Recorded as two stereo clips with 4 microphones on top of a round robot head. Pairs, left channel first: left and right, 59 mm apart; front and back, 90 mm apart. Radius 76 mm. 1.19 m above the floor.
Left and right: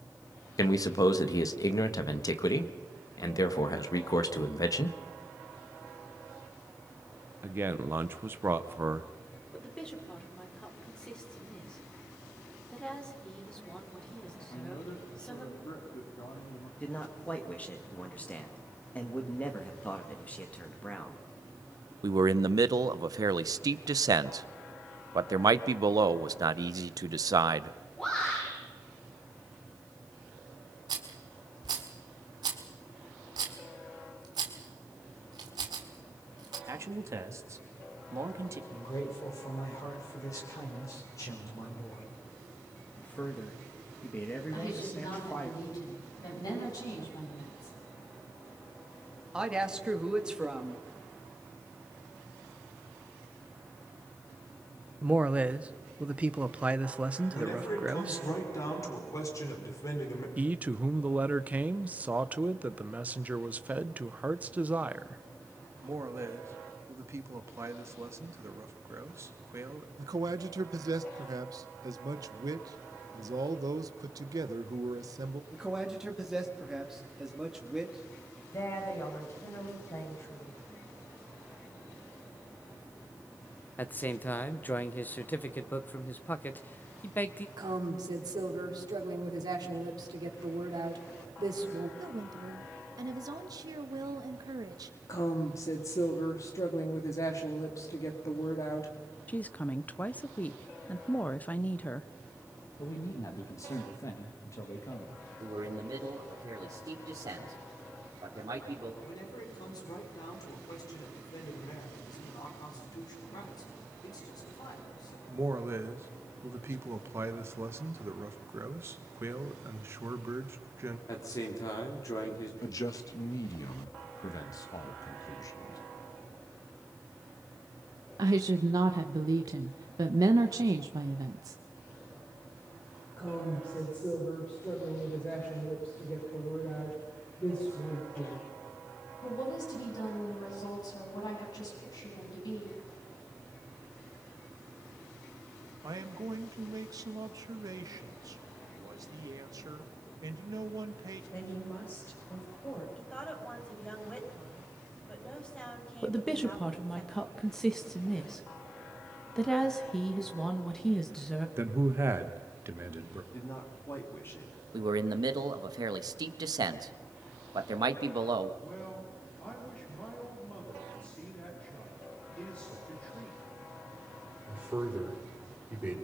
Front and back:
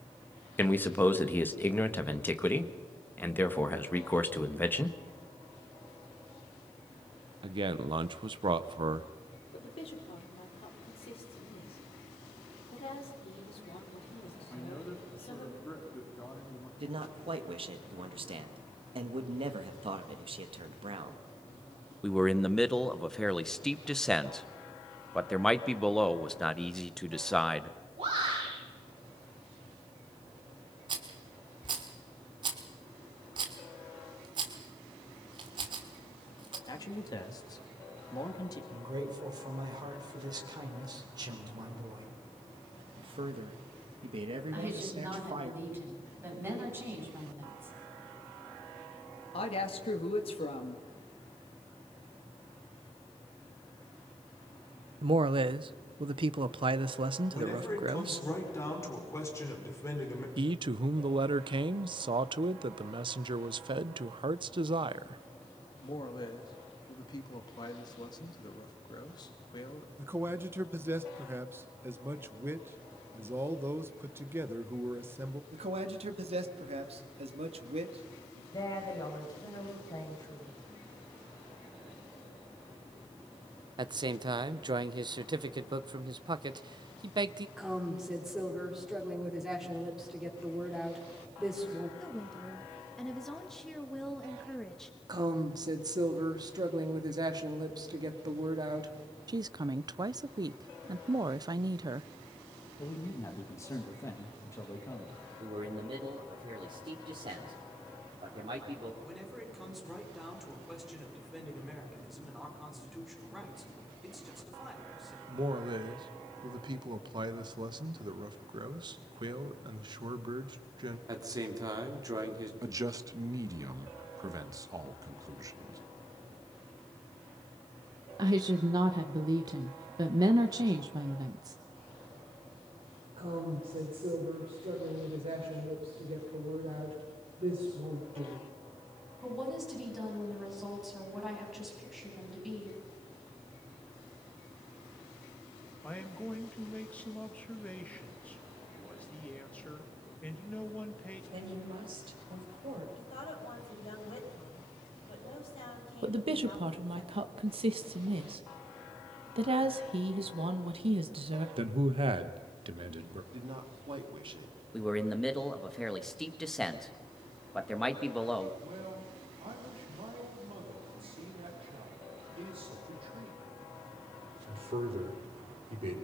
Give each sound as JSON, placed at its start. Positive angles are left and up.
{"t": 0.6, "sound": "a man speaking", "azimuth_deg": 70, "distance_m": 1.7}
{"t": 7.4, "sound": "a man speaking", "azimuth_deg": -145, "distance_m": 0.6}
{"t": 9.5, "sound": "a woman speaking", "azimuth_deg": 15, "distance_m": 4.5}
{"t": 14.5, "sound": "a man speaking", "azimuth_deg": 70, "distance_m": 3.0}
{"t": 16.8, "sound": "a man speaking", "azimuth_deg": 160, "distance_m": 2.0}
{"t": 22.0, "sound": "a man speaking", "azimuth_deg": -85, "distance_m": 0.8}
{"t": 28.0, "sound": "a shout", "azimuth_deg": 165, "distance_m": 8.0}
{"t": 30.9, "sound": "a rattle", "azimuth_deg": -130, "distance_m": 1.2}
{"t": 36.7, "sound": "a man speaking", "azimuth_deg": -50, "distance_m": 2.5}
{"t": 38.7, "sound": "a man speaking", "azimuth_deg": 135, "distance_m": 4.0}
{"t": 43.0, "sound": "a man speaking", "azimuth_deg": 160, "distance_m": 1.8}
{"t": 44.5, "sound": "a woman speaking", "azimuth_deg": 115, "distance_m": 9.5}
{"t": 49.3, "sound": "a woman speaking", "azimuth_deg": -15, "distance_m": 2.5}
{"t": 55.0, "sound": "a man speaking", "azimuth_deg": -160, "distance_m": 0.8}
{"t": 57.3, "sound": "a man speaking", "azimuth_deg": 60, "distance_m": 5.0}
{"t": 60.4, "sound": "a man speaking", "azimuth_deg": -155, "distance_m": 0.7}
{"t": 65.8, "sound": "a man speaking", "azimuth_deg": -50, "distance_m": 2.0}
{"t": 70.0, "sound": "a man speaking", "azimuth_deg": -110, "distance_m": 1.1}
{"t": 75.5, "sound": "a man speaking", "azimuth_deg": -175, "distance_m": 2.0}
{"t": 78.5, "sound": "a woman speaking", "azimuth_deg": 50, "distance_m": 6.0}
{"t": 83.8, "sound": "a man speaking", "azimuth_deg": 150, "distance_m": 1.0}
{"t": 87.6, "sound": "a woman speaking", "azimuth_deg": -95, "distance_m": 4.0}
{"t": 92.0, "sound": "a woman speaking", "azimuth_deg": -85, "distance_m": 2.0}
{"t": 95.1, "sound": "a woman speaking", "azimuth_deg": 135, "distance_m": 2.5}
{"t": 99.3, "sound": "a woman speaking", "azimuth_deg": 150, "distance_m": 0.7}
{"t": 102.8, "sound": "a man speaking", "azimuth_deg": 60, "distance_m": 2.0}
{"t": 105.4, "sound": "a man speaking", "azimuth_deg": -135, "distance_m": 3.0}
{"t": 109.0, "sound": "a man speaking", "azimuth_deg": 90, "distance_m": 4.5}
{"t": 115.3, "sound": "a man speaking", "azimuth_deg": -140, "distance_m": 1.5}
{"t": 121.1, "sound": "a man speaking", "azimuth_deg": 130, "distance_m": 3.0}
{"t": 122.6, "sound": "a man speaking", "azimuth_deg": 130, "distance_m": 1.3}
{"t": 128.2, "sound": "a woman speaking", "azimuth_deg": -125, "distance_m": 0.9}
{"t": 133.2, "sound": "a woman speaking", "azimuth_deg": 155, "distance_m": 4.5}
{"t": 139.2, "sound": "a woman speaking", "azimuth_deg": 95, "distance_m": 9.0}
{"t": 145.8, "sound": "a man speaking", "azimuth_deg": -75, "distance_m": 2.0}
{"t": 151.3, "sound": "a woman speaking", "azimuth_deg": 155, "distance_m": 6.0}
{"t": 152.9, "sound": "a woman speaking", "azimuth_deg": 20, "distance_m": 6.5}
{"t": 156.0, "sound": "a woman speaking", "azimuth_deg": 175, "distance_m": 1.9}
{"t": 161.6, "sound": "a man speaking", "azimuth_deg": -145, "distance_m": 1.1}
{"t": 163.3, "sound": "a man speaking", "azimuth_deg": 150, "distance_m": 2.5}
{"t": 164.7, "sound": "a man speaking", "azimuth_deg": -85, "distance_m": 1.3}
{"t": 168.6, "sound": "a man speaking", "azimuth_deg": 160, "distance_m": 4.0}
{"t": 174.5, "sound": "a man speaking", "azimuth_deg": -160, "distance_m": 4.5}